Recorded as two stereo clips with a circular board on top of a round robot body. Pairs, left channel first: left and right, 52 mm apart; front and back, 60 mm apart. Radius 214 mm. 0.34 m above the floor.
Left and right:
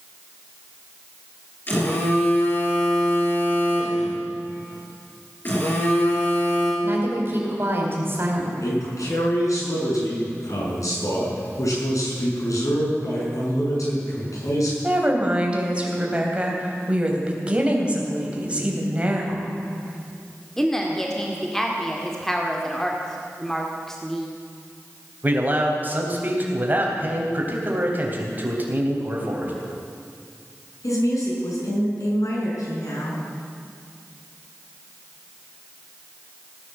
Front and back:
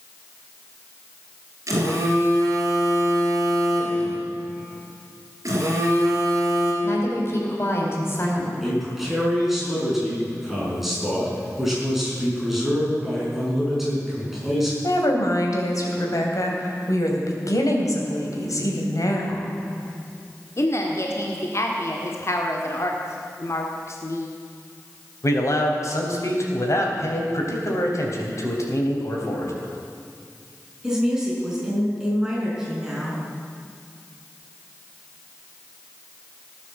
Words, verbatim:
A precarious liberty, Collins thought, which was to be preserved by unlimited complacency. Never mind, answered Rebecca. We are the beginnings of ladies, even now. In them he attains the acme of his power as an artist, remarks Lee. Read aloud Sunspeak without paying particular attention to its meaning or form. His music was in a minor key now.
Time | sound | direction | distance
1.7 | a phone buzzing | 145° left | 4 m
6.8 | a woman speaking | 45° right | 4.5 m
8.6 | a man speaking | 95° left | 6 m
14.8 | a woman speaking | 20° right | 3.5 m
20.6 | a woman speaking | 10° left | 2 m
25.2 | a man speaking | 30° right | 3.5 m
30.8 | a woman speaking | 100° left | 5 m